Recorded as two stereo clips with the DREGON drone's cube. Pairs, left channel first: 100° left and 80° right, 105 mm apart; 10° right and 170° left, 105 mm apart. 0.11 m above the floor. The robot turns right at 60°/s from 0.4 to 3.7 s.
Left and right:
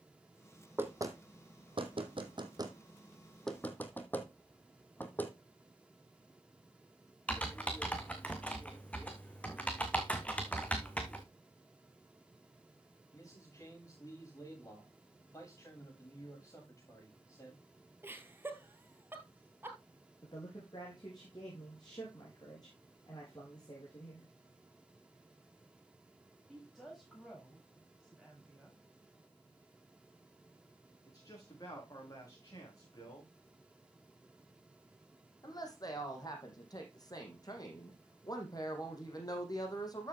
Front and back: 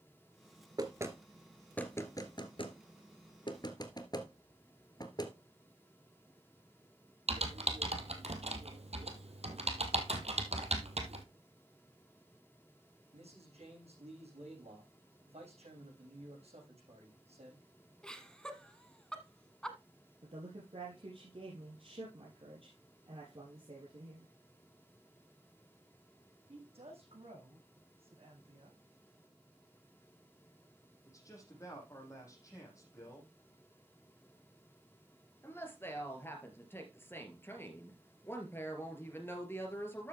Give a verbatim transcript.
Missus James Lees Laidlaw, Vice Chairman of the New York Suffrage Party, said, "But the look of gratitude she gave me shook my courage, and I flung the saber to the air." "He does grow," said Anthea. "It's just about our last chance, Bill." "Unless they all happen to take the same train, one pair won't even know the other is a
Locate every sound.
0.8 s knocking: 145° right, 1.5 m; by 5.3 s 30° left, 1.5 m
7.3 s typing on a keyboard: straight behind, 1.5 m
13.1 s a man speaking: 160° left, 7.5 m
18.0 s laughter: 80° right, 1.3 m
20.2 s a man speaking: 145° left, 4 m
26.5 s a woman speaking: 170° right, 6.5 m
31.1 s a man speaking: 50° left, 5.5 m
35.4 s a woman speaking: 55° left, 3 m